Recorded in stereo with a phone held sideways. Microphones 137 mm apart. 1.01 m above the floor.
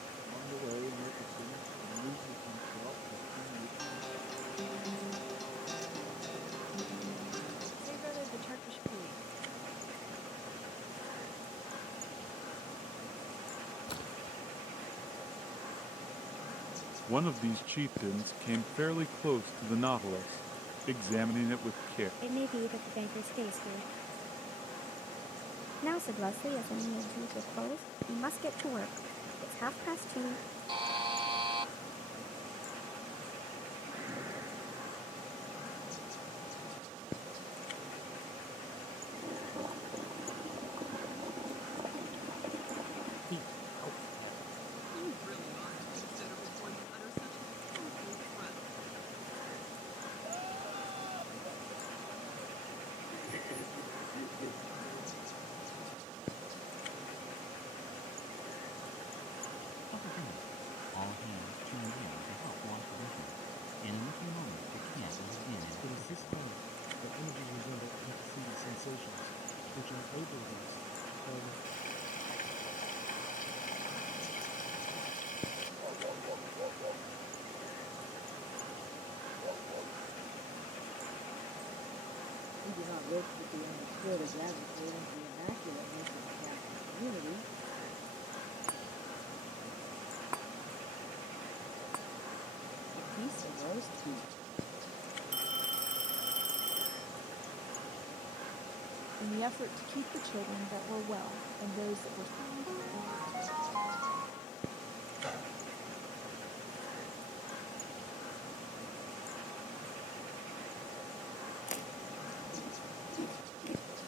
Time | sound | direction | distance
0.2 | a man speaking | 50° right (ahead or behind) | ?
3.8 | a guitar | centre (ahead or behind) | ?
7.8 | a woman speaking | centre (ahead or behind) | ?
13.9 | a splash | 40° left (ahead or behind) | ?
17.1 | a man speaking | 15° right (ahead or behind) | ?
22.2 | a woman speaking | 55° right (ahead or behind) | ?
25.8 | a woman speaking | 15° left (ahead or behind) | ?
30.7 | a buzzer | 35° right (ahead or behind) | ?
33.8 | a whoosh | 20° right (ahead or behind) | ?
39.1 | boiling | 40° right (ahead or behind) | ?
43.3 | a man speaking | 35° left (ahead or behind) | ?
44.9 | a woman speaking | centre (ahead or behind) | ?
50.2 | crying | 50° right (ahead or behind) | ?
53.1 | laughter | 75° left (ahead or behind) | ?
59.9 | a man speaking | 60° left (ahead or behind) | ?
65.8 | a man speaking | 55° left (ahead or behind) | ?
71.7 | frying | 80° left | ?
75.8 | a dog barking | 45° right (ahead or behind) | ?
82.6 | a man speaking | 60° right (ahead or behind) | ?
88.7 | a chime | 20° right (ahead or behind) | ?
93.0 | a woman speaking | 60° left (ahead or behind) | ?
95.3 | a phone ringing | 60° right (ahead or behind) | ?
99.2 | a woman speaking | 30° right (ahead or behind) | ?
102.4 | a ringtone | 20° right (ahead or behind) | ?
105.2 | a gunshot | 5° right (ahead or behind) | ?
111.7 | chewing | 65° left (ahead or behind) | ?